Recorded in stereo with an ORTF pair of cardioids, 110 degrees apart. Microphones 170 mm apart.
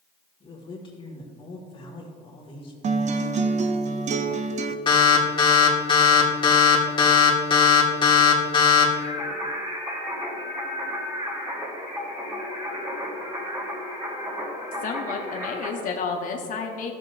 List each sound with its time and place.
0.4 s a man speaking: 30° left, 2 m
2.8 s a guitar: 45° right, 0.7 m
4.9 s an alarm: 30° left, 1.8 m
9.0 s singing: 25° right, 4 m
14.7 s a woman speaking: 50° left, 1.1 m